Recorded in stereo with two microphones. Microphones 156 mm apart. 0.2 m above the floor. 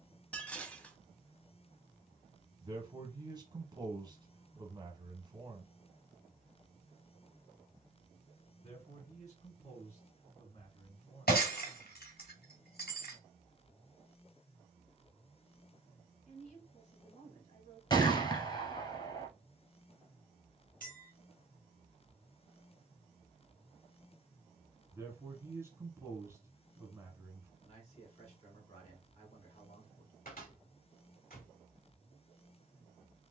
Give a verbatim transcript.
Therefore he is composed of matter and form. Therefore he is composed of matter and form. In the impulse of the moment, I wrote... Therefore he is composed of matter and form. When I see a fresh drummer brought in, I wonder how long for.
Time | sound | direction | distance
0.3 | dishes clattering | 10° left (ahead or behind) | 0.7 m
2.6 | a man speaking | 25° right (ahead or behind) | 1.1 m
8.6 | a man speaking | 50° left (ahead or behind) | 2.5 m
11.3 | breaking glass | 80° left | 2 m
16.2 | a woman speaking | 50° left (ahead or behind) | 2.0 m
17.9 | a gunshot | 25° left (ahead or behind) | 0.8 m
20.8 | a clink | 65° left (ahead or behind) | 2 m
24.9 | a man speaking | 15° right (ahead or behind) | 1.1 m
27.6 | a man speaking | 50° left (ahead or behind) | 2 m
30.2 | a cupboard door | 70° left (ahead or behind) | 1.9 m